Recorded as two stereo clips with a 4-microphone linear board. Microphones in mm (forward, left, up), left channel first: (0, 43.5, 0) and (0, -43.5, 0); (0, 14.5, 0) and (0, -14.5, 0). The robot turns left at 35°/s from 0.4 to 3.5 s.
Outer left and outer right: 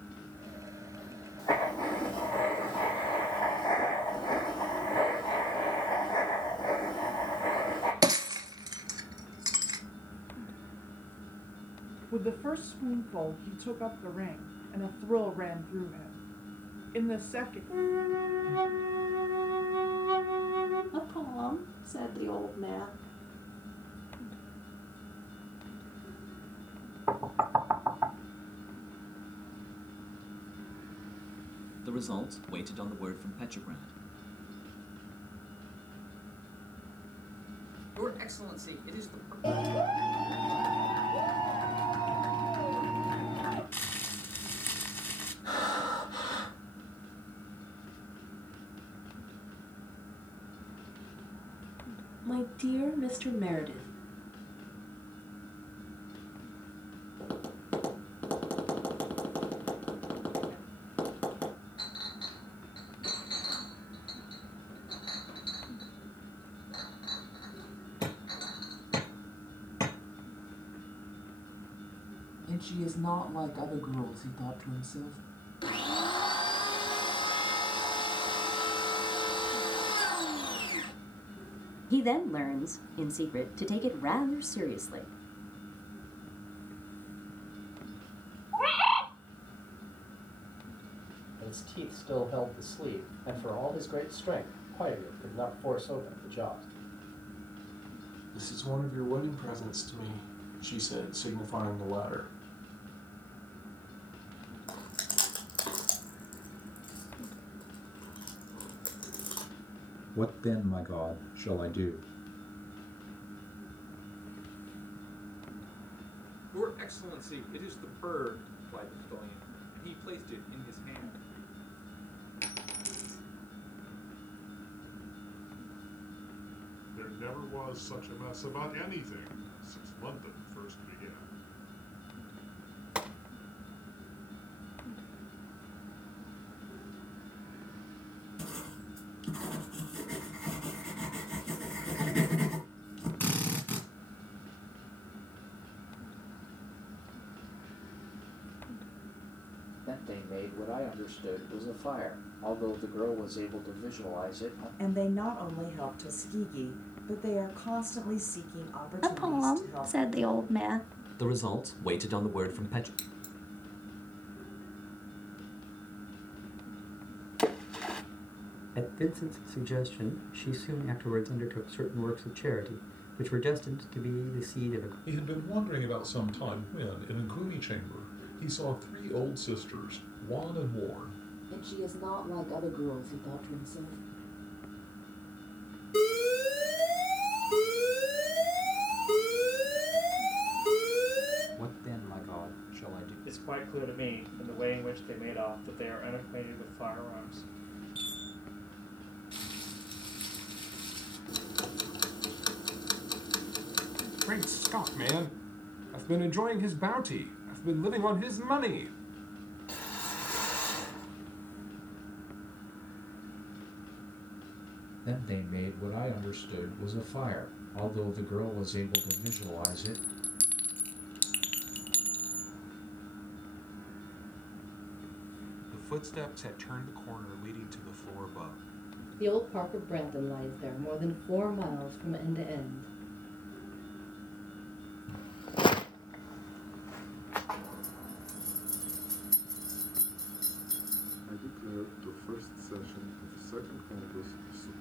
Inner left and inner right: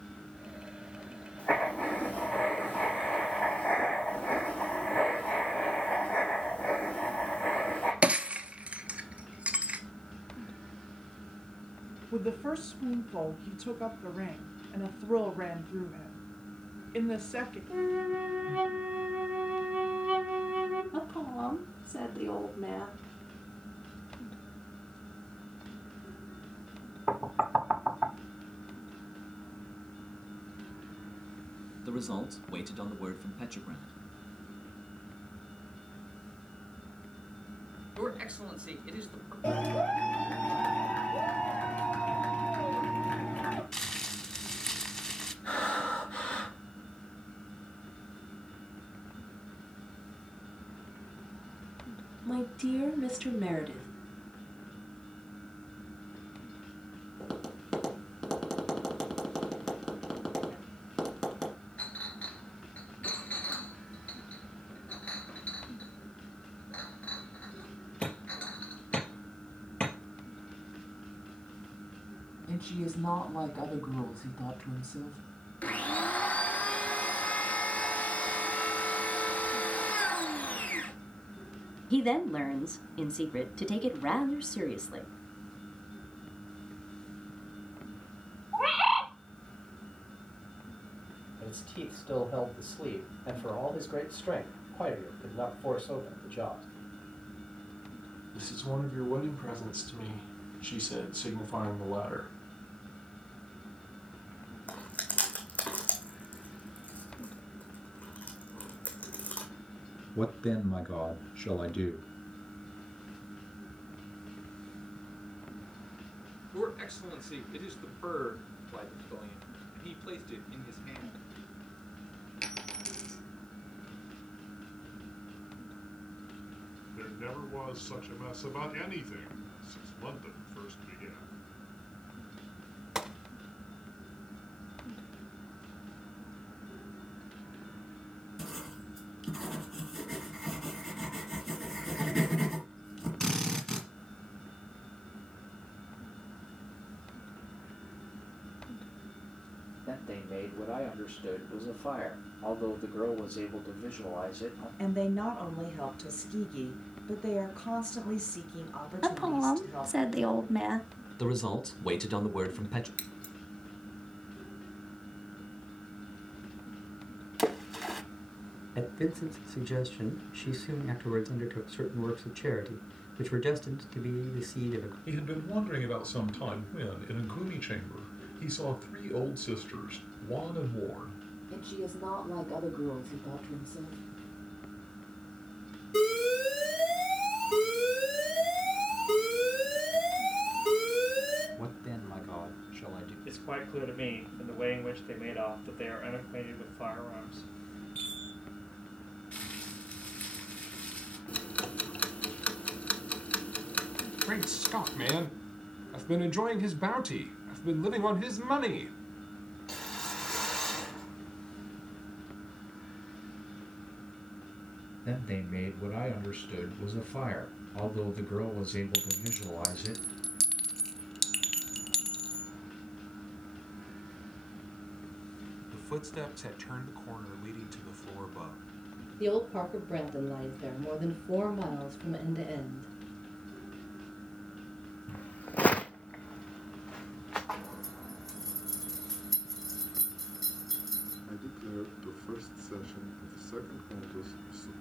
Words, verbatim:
With the first spoonful, he took up the ring, and a thrill ran through him. In the second... A poem, said the old man. The result waited on the word from Petrograd. Your Excellency, it is the... My dear Mister Meredith, and she is not like other girls, he thought to himself. He then learns, in secret, to take it rather seriously. His teeth still held the sleeve, and for all his great strength, Quieter could not force open the jaws. This is one of your wedding presents to me, she said, signifying the ladder. What then, my God, shall I do? Your Excellency, it is the bird, replied the scullion, and he placed it in his hand. There never was such a mess about anything since London first began. They made what I understood was a fire, although the girl was able to visualize it. And they not only help Tuskegee, but they are constantly seeking opportunities a poem, to help. Said the old man. The result waited on the word from Petra. At Vincent's suggestion, she soon afterwards undertook certain works of charity, which were destined to be the seed of a... He had been wondering about some time when, in a gloomy chamber, he saw three old sisters, wan and worn. And she is not like other girls, he thought to himself. What then, my God, shall I do? It's quite clear to me, from the way in which they made off, that they are unacquainted with firearms. Great Scott, man! I've been enjoying his bounty. I've been living on his money. Then they made what I understood was a fire, although the girl was able to visualize it. The footsteps had turned the corner leading to the floor above. The old park of Brandon lies there, more than four miles from end to end. The first session of the second Congress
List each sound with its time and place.
1.4 s writing: 135° left, 5 m; by 7.9 s 60° left, 5 m
8.0 s breaking glass: 50° right (ahead or behind), 0.8 m
12.1 s a woman speaking: 20° left (ahead or behind), 3 m
17.7 s a flute: 40° right (ahead or behind), 0.9 m
20.9 s a woman speaking: 60° left (ahead or behind), 5.5 m
27.1 s knocking: 25° right (ahead or behind), 0.8 m
31.9 s a man speaking: centre (ahead or behind), 1.4 m
38.0 s a man speaking: 35° right (ahead or behind), 1.6 m
39.4 s a clap: 70° left (ahead or behind), 3 m
43.7 s crumpling: 25° left (ahead or behind), 0.9 m
45.4 s breathing: 50° left (ahead or behind), 2.5 m
52.2 s a woman speaking: 10° left (ahead or behind), 3 m
57.2 s tapping: 20° left (ahead or behind), 1.8 m
61.8 s a clink: 65° left (ahead or behind), 2.5 m
68.0 s hammering: 45° left (ahead or behind), 4.5 m
72.5 s a woman speaking: 60° left (ahead or behind), 5.5 m
75.6 s a blender: 75° left (ahead or behind), 1.0 m
81.9 s a woman speaking: 35° left (ahead or behind), 1.2 m
88.5 s a bird: 5° left (ahead or behind), 1.0 m
91.4 s a man speaking: 60° left (ahead or behind), 5.5 m
98.3 s a man speaking: 50° left (ahead or behind), 5 m
104.7 s chewing: 70° left (ahead or behind), 1.9 m
110.2 s a man speaking: 35° left (ahead or behind), 2.5 m
116.5 s a man speaking: 30° left (ahead or behind), 2.5 m
122.4 s a dropped coin: 30° left (ahead or behind), 1.1 m
127.0 s a man speaking: 40° left (ahead or behind), 2.0 m
132.9 s a gunshot: 10° right (ahead or behind), 0.6 m
138.4 s writing: 5° left (ahead or behind), 2.5 m
143.2 s a drill: 25° left (ahead or behind), 2.0 m
149.9 s a man speaking: 65° left (ahead or behind), 4.5 m
154.8 s a woman speaking: 30° left (ahead or behind), 3 m
159.0 s a woman speaking: 10° right (ahead or behind), 1.0 m
161.2 s a man speaking: 30° left (ahead or behind), 1.2 m
163.0 s scissors: 70° left (ahead or behind), 1.6 m
167.4 s a splash: 10° left (ahead or behind), 0.8 m
168.8 s a man speaking: 20° left (ahead or behind), 1.5 m
175.1 s a man speaking: 60° left (ahead or behind), 3 m
181.5 s a woman speaking: 65° left (ahead or behind), 3.5 m
185.9 s an alarm: centre (ahead or behind), 3.5 m
191.6 s a man speaking: 35° left (ahead or behind), 1.7 m
193.2 s a man speaking: 40° left (ahead or behind), 3.5 m
197.9 s a chime: 70° left (ahead or behind), 4 m
199.3 s crumpling: 70° left (ahead or behind), 2 m
201.3 s ticking: 60° left (ahead or behind), 0.7 m
204.3 s a man speaking: 25° right (ahead or behind), 1.2 m
209.7 s a whoosh: 20° left (ahead or behind), 1.4 m
215.1 s a man speaking: 60° left (ahead or behind), 4 m
218.9 s a clink: 20° left (ahead or behind), 0.6 m
225.7 s a man speaking: 10° left (ahead or behind), 1.1 m
229.2 s a woman speaking: 15° left (ahead or behind), 4 m
235.1 s footsteps: 80° left, 0.8 m; by 237.4 s 20° left (ahead or behind), 1.2 m
237.5 s a zipper: 5° left (ahead or behind), 3 m
241.3 s a man speaking: 20° right (ahead or behind), 1.8 m